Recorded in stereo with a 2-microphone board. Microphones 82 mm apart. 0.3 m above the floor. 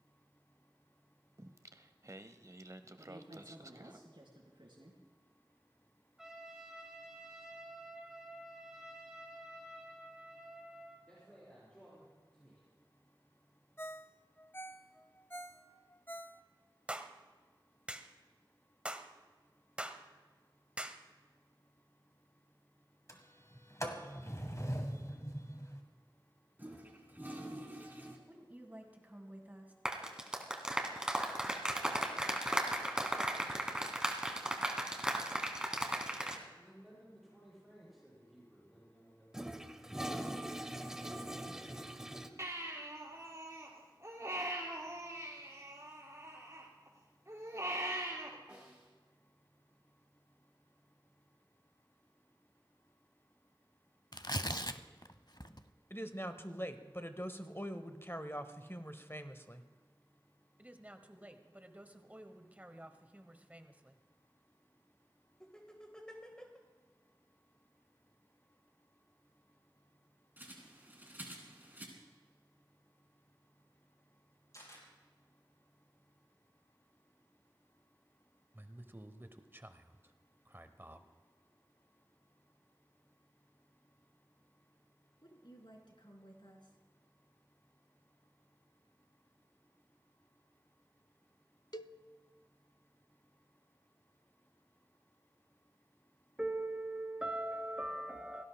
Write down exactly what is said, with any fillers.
Hej, jag gillar inte att prata så jag ska... Wouldn't you like to come with us? It is now too late, but a dose of oil would carry off the humors famously. It is now too late, but a dose of oil would carry off the humors famously. My little, little child, cried Bob. Wouldn't you like to come with us?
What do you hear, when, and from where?
1.4 s singing: 40° right (ahead or behind), 0.7 m
3.0 s a woman speaking: 70° right (ahead or behind), 4 m
6.2 s a trumpet: 5° right (ahead or behind), 3 m
11.1 s a man speaking: 10° left (ahead or behind), 6 m
13.8 s a ringtone: 25° left (ahead or behind), 0.6 m
16.9 s a clap: 15° right (ahead or behind), 1.0 m
23.1 s a sliding door: 40° left (ahead or behind), 1.9 m
26.6 s a toilet flushing: 20° right (ahead or behind), 2.5 m
28.3 s a woman speaking: 20° right (ahead or behind), 2.5 m
29.9 s a clap: 10° right (ahead or behind), 1.9 m
36.5 s a man speaking: centre (ahead or behind), 9 m
39.3 s a toilet flushing: 5° right (ahead or behind), 1.1 m
42.4 s a baby crying: 35° right (ahead or behind), 3 m
48.5 s a snare drum: 15° right (ahead or behind), 5.5 m
54.1 s tearing paper: 55° left (ahead or behind), 0.7 m
55.9 s a woman speaking: 30° left (ahead or behind), 1.0 m
60.6 s a woman speaking: 20° right (ahead or behind), 1.4 m
65.4 s laughter: 10° left (ahead or behind), 1.7 m
70.4 s a bird: 25° right (ahead or behind), 3.5 m
74.5 s a camera shutter: 40° left (ahead or behind), 6 m
78.5 s a man speaking: 25° right (ahead or behind), 1.0 m
85.2 s a woman speaking: 65° left (ahead or behind), 3.5 m
91.7 s a cowbell: 55° left (ahead or behind), 0.5 m
96.4 s a piano: 10° right (ahead or behind), 1.2 m